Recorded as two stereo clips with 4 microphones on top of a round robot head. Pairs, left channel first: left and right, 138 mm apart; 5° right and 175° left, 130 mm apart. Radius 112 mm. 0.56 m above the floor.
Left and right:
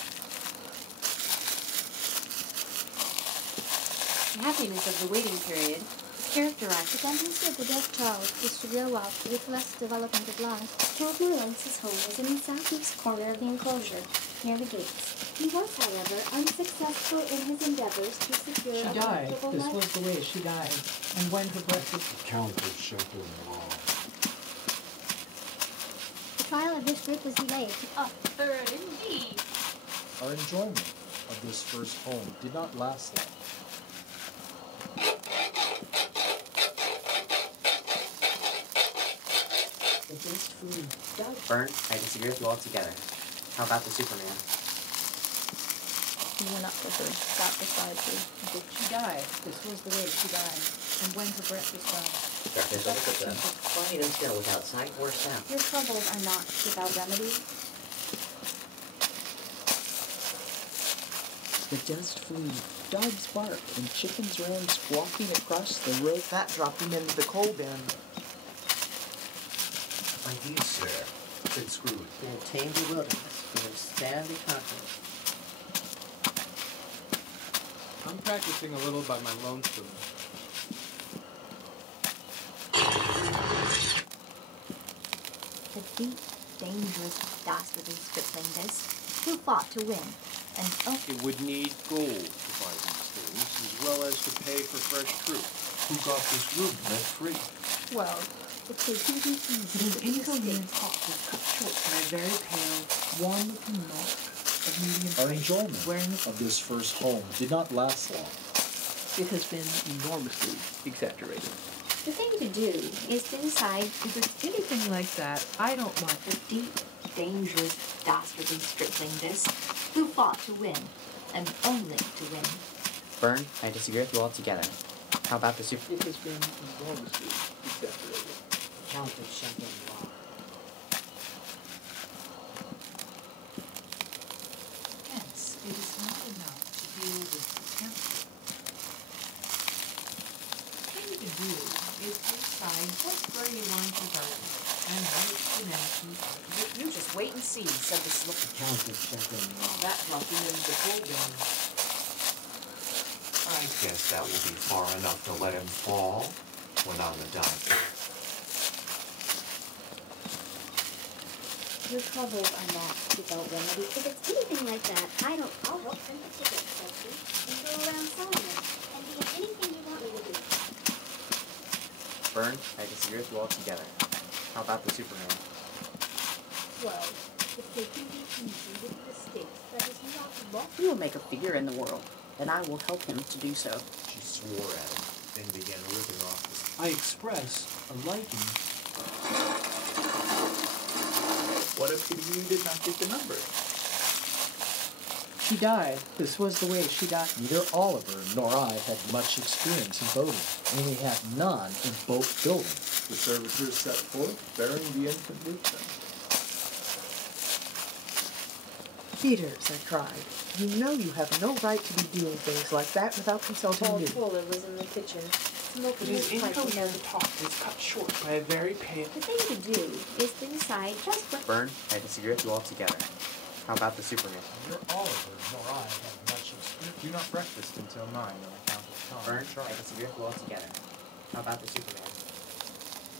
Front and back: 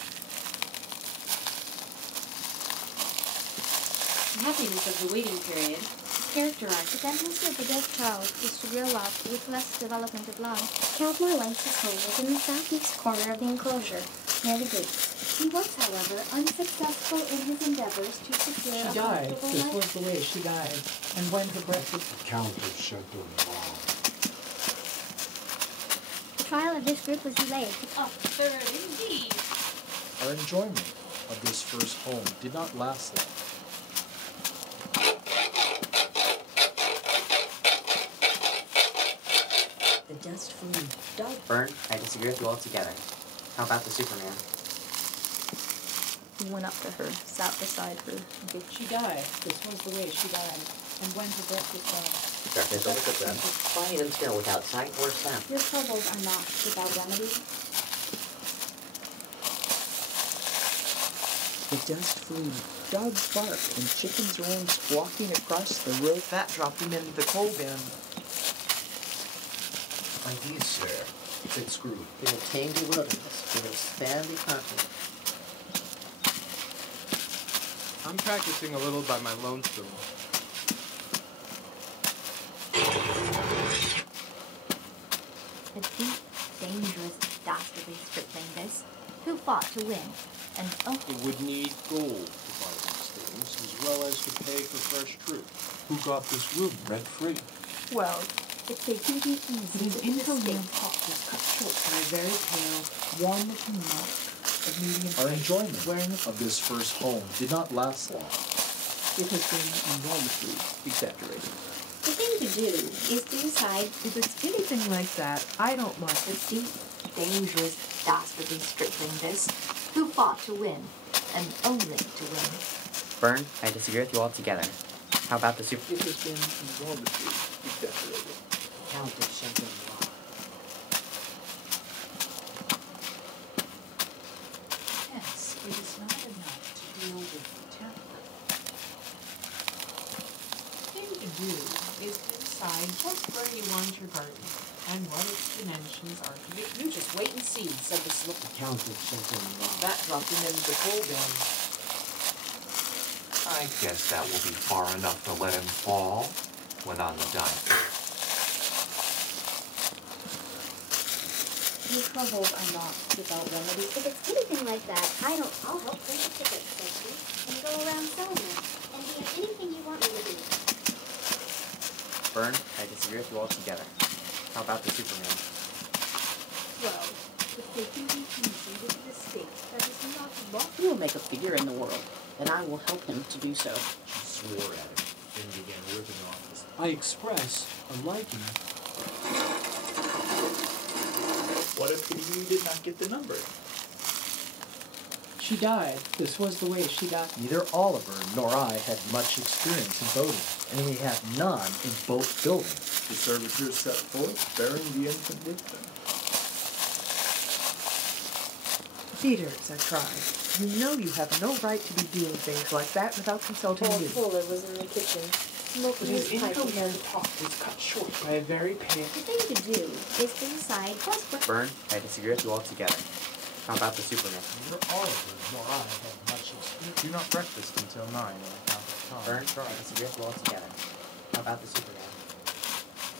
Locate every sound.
4.3 s a woman speaking: 150° right, 1.2 m
6.9 s a woman speaking: 105° right, 0.7 m
10.9 s a woman speaking: 95° left, 1.5 m
15.4 s a woman speaking: 70° left, 1.6 m
18.7 s a woman speaking: 130° left, 1.6 m
22.1 s a man speaking: 55° left, 1.8 m
26.4 s a woman speaking: 110° left, 0.7 m
28.0 s a woman speaking: 15° right, 1.4 m
30.2 s a man speaking: 85° left, 0.7 m
35.0 s an alarm clock: 35° left, 1.0 m
40.1 s a woman speaking: 90° left, 1.8 m
41.5 s a man speaking: 35° left, 1.4 m
46.4 s a woman speaking: 120° left, 0.7 m
48.7 s a woman speaking: straight ahead, 0.8 m
52.5 s a man speaking: 105° left, 1.7 m
55.5 s a woman speaking: 10° left, 1.2 m
61.7 s a woman speaking: 120° left, 0.7 m
66.3 s a man speaking: 105° right, 0.7 m
70.2 s a man speaking: 35° left, 1.7 m
72.2 s a man speaking: 45° left, 1.1 m
78.0 s a man speaking: 75° left, 0.8 m
82.7 s a whoosh: 145° right, 1.3 m
85.8 s a woman speaking: 115° right, 0.7 m
91.1 s a man speaking: 165° right, 0.8 m
95.9 s a woman speaking: 25° left, 1.1 m
97.9 s a woman speaking: 60° left, 0.7 m
99.7 s a woman speaking: 15° right, 0.9 m
105.2 s a man speaking: 100° right, 0.8 m
109.2 s a man speaking: 155° right, 0.6 m
112.1 s a woman speaking: 155° right, 1.4 m
114.0 s a woman speaking: 25° left, 0.6 m
116.3 s a woman speaking: 115° left, 1.9 m
123.2 s a man speaking: 105° left, 0.7 m
125.9 s a man speaking: 65° left, 1.4 m
128.8 s a man speaking: 120° left, 1.4 m
135.0 s a woman speaking: 60° right, 1.4 m
140.8 s a woman speaking: 45° left, 1.9 m
146.7 s a woman speaking: 150° left, 1.3 m
148.4 s a man speaking: 10° left, 1.1 m
149.8 s a man speaking: 75° left, 1.5 m
153.4 s a man speaking: 100° left, 1.9 m
157.7 s a hiss: 50° left, 1.8 m
161.9 s a woman speaking: 60° left, 1.6 m
163.9 s a woman speaking: 105° left, 1.6 m
165.6 s a woman speaking: 50° left, 1.8 m
172.3 s a man speaking: 55° right, 0.7 m
176.8 s a woman speaking: 65° left, 1.0 m
180.8 s a woman speaking: 140° left, 0.9 m
184.1 s a man speaking: 145° right, 1.2 m
186.8 s a man speaking: 10° left, 1.1 m
189.0 s crushing: 145° right, 1.5 m
191.8 s a man speaking: 25° right, 1.1 m
195.4 s a woman speaking: 150° right, 0.8 m
197.4 s a man speaking: 70° right, 0.7 m
203.1 s a man speaking: 60° right, 1.0 m
209.2 s a woman speaking: 115° right, 0.6 m
213.8 s a woman speaking: 50° left, 1.7 m
216.0 s a woman speaking: 50° right, 1.5 m
219.2 s a woman speaking: 140° right, 1.1 m
221.5 s a man speaking: 125° left, 0.9 m
224.5 s a man speaking: 45° left, 2 m
227.0 s a man speaking: 40° left, 0.7 m
229.2 s a man speaking: 55° right, 1.7 m